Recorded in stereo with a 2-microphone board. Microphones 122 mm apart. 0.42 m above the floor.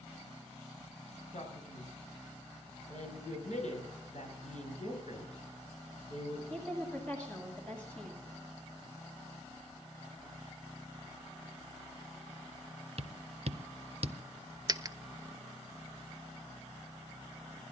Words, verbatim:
properties. And if you admitted that being guilty, they would Give them a professional with the best chance.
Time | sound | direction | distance
1.3 | a man speaking | 75° left (ahead or behind) | 6 m
6.5 | a woman speaking | 10° left (ahead or behind) | 4 m
13.0 | tapping | 55° right (ahead or behind) | 0.6 m
14.7 | a dropped coin | 30° right (ahead or behind) | 0.5 m